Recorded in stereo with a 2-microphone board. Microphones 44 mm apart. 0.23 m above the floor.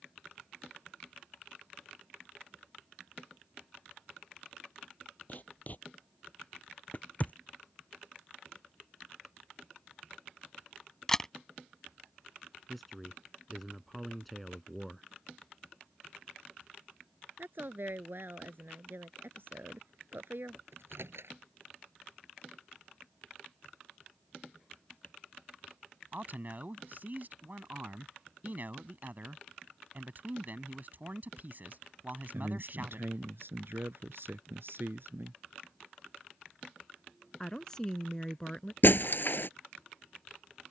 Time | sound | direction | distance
5.3 | writing | 45° left (ahead or behind) | ?
6.9 | a crack | 35° left (ahead or behind) | ?
11.1 | a camera shutter | 15° left (ahead or behind) | ?
12.7 | a man speaking | 5° left (ahead or behind) | ?
17.4 | a woman speaking | 55° right (ahead or behind) | ?
20.7 | a microwave | 75° right (ahead or behind) | ?
26.1 | a man speaking | 45° right (ahead or behind) | ?
32.3 | a man speaking | 60° right (ahead or behind) | ?
37.4 | a woman speaking | 15° left (ahead or behind) | ?
38.8 | breaking glass | 50° left (ahead or behind) | ?